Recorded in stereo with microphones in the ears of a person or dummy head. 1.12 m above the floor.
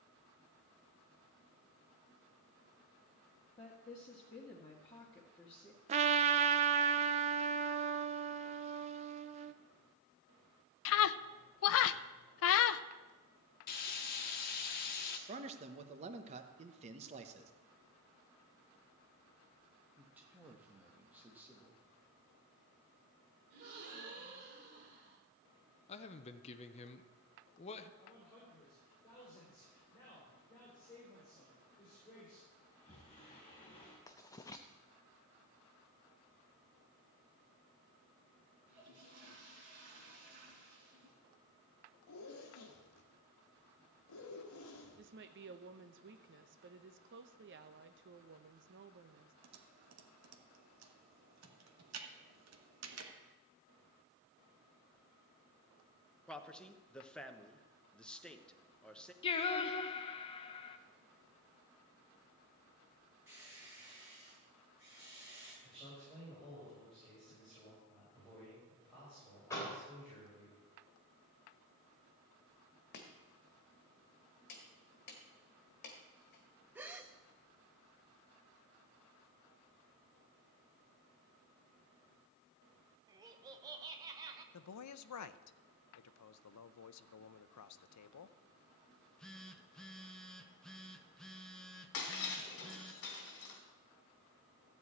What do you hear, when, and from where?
3.6 s a woman speaking: 20° left (ahead or behind), 1.6 m
5.9 s a trumpet: 35° right (ahead or behind), 0.5 m
10.8 s a scream: 70° left (ahead or behind), 0.6 m
13.7 s frying: 45° left (ahead or behind), 1.4 m
15.3 s a man speaking: 35° right (ahead or behind), 1.1 m
20.0 s a man speaking: 10° right (ahead or behind), 1.2 m
23.5 s a gasp: 55° right (ahead or behind), 3 m
25.9 s a man speaking: 30° left (ahead or behind), 0.6 m
28.0 s a man speaking: 15° left (ahead or behind), 4 m
32.7 s a sliding door: 20° left (ahead or behind), 4.5 m
34.1 s writing: 15° left (ahead or behind), 0.6 m
38.7 s a toilet flushing: 45° right (ahead or behind), 2.5 m
42.1 s a zipper: 70° left (ahead or behind), 1.3 m
45.0 s a woman speaking: 55° right (ahead or behind), 0.8 m
49.4 s typing on a keyboard: 85° right, 1.4 m
56.3 s a man speaking: centre (ahead or behind), 0.9 m
59.2 s singing: 25° left (ahead or behind), 0.5 m
63.3 s a squeak: 10° right (ahead or behind), 7 m
65.6 s a man speaking: centre (ahead or behind), 5.5 m
69.5 s a door slam: 15° left (ahead or behind), 3.5 m
72.9 s chopping: 45° left (ahead or behind), 1.4 m
76.8 s a gasp: 10° right (ahead or behind), 0.5 m
83.1 s laughter: 20° right (ahead or behind), 0.8 m
84.5 s a man speaking: 80° left, 0.6 m
88.9 s a phone buzzing: centre (ahead or behind), 0.8 m
91.9 s breaking glass: 60° left (ahead or behind), 1.8 m